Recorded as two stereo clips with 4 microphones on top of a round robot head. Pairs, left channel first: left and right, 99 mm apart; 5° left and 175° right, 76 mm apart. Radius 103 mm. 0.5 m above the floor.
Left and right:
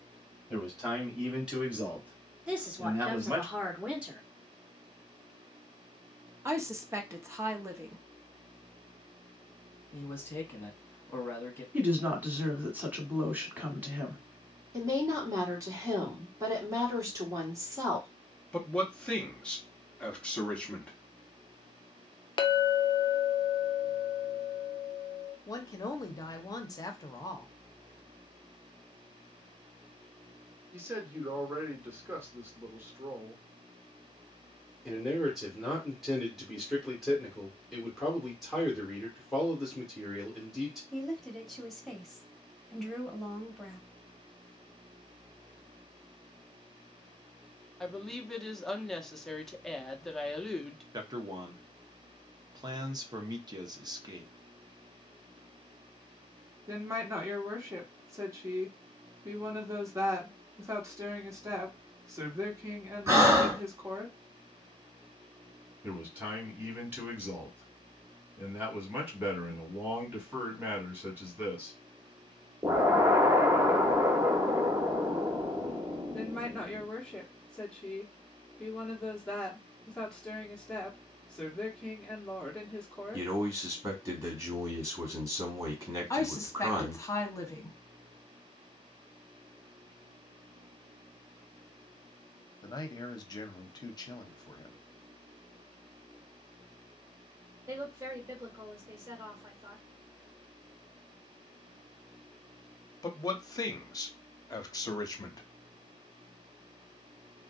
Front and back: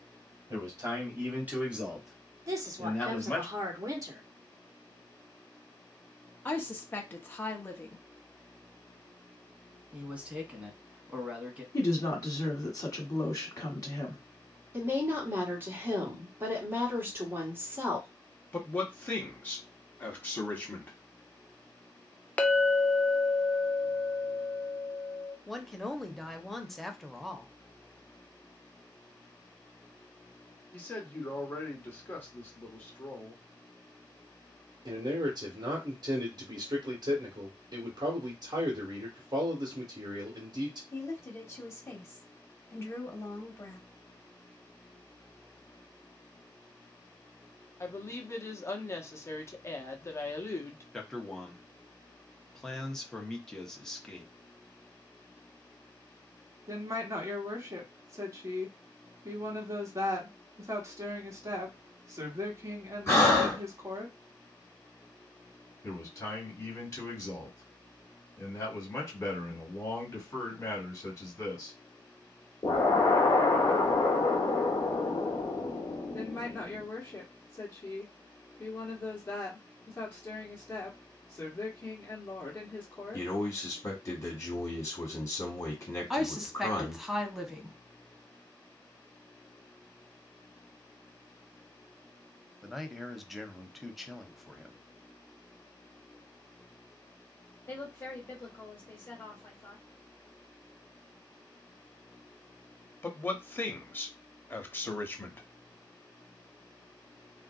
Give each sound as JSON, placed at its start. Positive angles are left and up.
{"t": 0.5, "sound": "a man speaking", "azimuth_deg": 175, "distance_m": 1.7}
{"t": 2.5, "sound": "a woman speaking", "azimuth_deg": -165, "distance_m": 1.3}
{"t": 6.5, "sound": "a woman speaking", "azimuth_deg": -40, "distance_m": 0.8}
{"t": 9.9, "sound": "a man speaking", "azimuth_deg": 130, "distance_m": 1.4}
{"t": 11.7, "sound": "a woman speaking", "azimuth_deg": -20, "distance_m": 1.4}
{"t": 14.7, "sound": "a woman speaking", "azimuth_deg": -130, "distance_m": 1.5}
{"t": 18.5, "sound": "a man speaking", "azimuth_deg": 25, "distance_m": 1.0}
{"t": 22.4, "sound": "a clink", "azimuth_deg": 75, "distance_m": 0.6}
{"t": 25.5, "sound": "a woman speaking", "azimuth_deg": 95, "distance_m": 0.8}
{"t": 30.7, "sound": "a man speaking", "azimuth_deg": -40, "distance_m": 1.5}
{"t": 34.9, "sound": "a man speaking", "azimuth_deg": 180, "distance_m": 1.1}
{"t": 40.9, "sound": "a woman speaking", "azimuth_deg": 5, "distance_m": 1.5}
{"t": 47.8, "sound": "a woman speaking", "azimuth_deg": 5, "distance_m": 0.9}
{"t": 50.9, "sound": "a man speaking", "azimuth_deg": -75, "distance_m": 0.9}
{"t": 56.7, "sound": "a woman speaking", "azimuth_deg": -140, "distance_m": 1.2}
{"t": 63.1, "sound": "breathing", "azimuth_deg": -40, "distance_m": 1.9}
{"t": 65.8, "sound": "a man speaking", "azimuth_deg": -35, "distance_m": 1.8}
{"t": 72.6, "sound": "an explosion", "azimuth_deg": -25, "distance_m": 0.8}
{"t": 76.1, "sound": "a woman speaking", "azimuth_deg": 15, "distance_m": 1.2}
{"t": 83.1, "sound": "a man speaking", "azimuth_deg": -35, "distance_m": 1.7}
{"t": 86.1, "sound": "a woman speaking", "azimuth_deg": 105, "distance_m": 1.2}
{"t": 92.6, "sound": "a man speaking", "azimuth_deg": 95, "distance_m": 0.9}
{"t": 97.7, "sound": "a woman speaking", "azimuth_deg": -40, "distance_m": 1.5}
{"t": 103.0, "sound": "a man speaking", "azimuth_deg": 60, "distance_m": 0.9}